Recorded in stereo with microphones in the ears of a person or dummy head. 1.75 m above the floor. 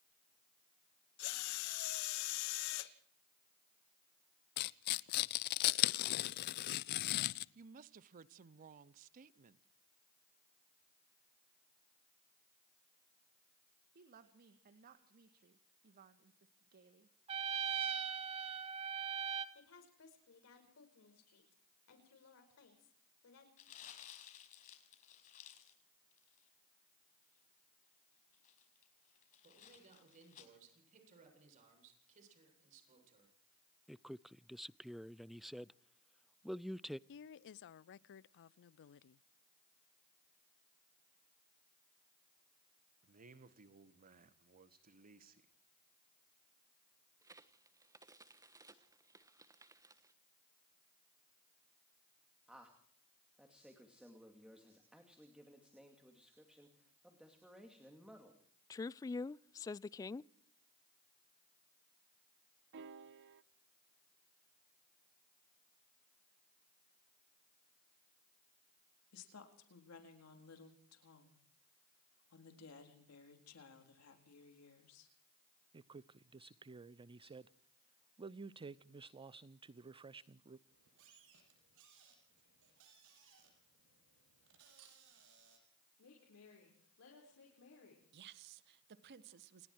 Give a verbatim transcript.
You must have heard some wrong statement. He loved me and not Dmitri, Ivan insisted gaily. They passed briskly down Pulteney Street and through Laura Place without... But way down indoors, he picked her up in his arms, kissed her, and spoke to her. It quickly disappeared, and he said, "Will you take..." Here is our record of nobility. The name of the old man was de Lacy. Ah, that sacred symbol of yours has actually given its name to a description of desperation and muddle. True for you, says the king. His thoughts were running on little Tom, on the dead and buried child of happier years. It quickly disappeared, and he said, "Will you take Miss Lawson to the refreshment room?" Make merry. Let us make merry. Yes, the princess was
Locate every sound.
1.2 s a drill: 70° left (ahead or behind), 1.4 m
4.6 s tearing paper: 55° left (ahead or behind), 0.6 m
7.5 s a woman speaking: 45° right (ahead or behind), 0.9 m
13.9 s a woman speaking: 50° right (ahead or behind), 1.6 m
17.3 s a trumpet: 30° right (ahead or behind), 1.7 m
19.6 s a woman speaking: 75° left (ahead or behind), 5.5 m
23.6 s crumpling: 50° left (ahead or behind), 5.5 m
29.4 s a man speaking: 40° right (ahead or behind), 8.5 m
33.9 s a man speaking: centre (ahead or behind), 0.5 m
37.1 s a woman speaking: 65° left (ahead or behind), 0.7 m
43.0 s a man speaking: 45° right (ahead or behind), 1.5 m
47.2 s a crack: 15° right (ahead or behind), 1.1 m
52.5 s a man speaking: 5° right (ahead or behind), 2.5 m
58.7 s a woman speaking: 20° left (ahead or behind), 0.5 m
62.7 s a piano: 65° right (ahead or behind), 0.7 m
69.1 s a woman speaking: 85° left, 4 m
75.7 s a man speaking: 25° right (ahead or behind), 0.7 m
80.7 s a squeak: 65° right (ahead or behind), 4.5 m
84.6 s cutlery clinking: 80° right, 5 m
86.0 s a woman speaking: 75° left (ahead or behind), 5 m
88.1 s a woman speaking: 60° right (ahead or behind), 1.4 m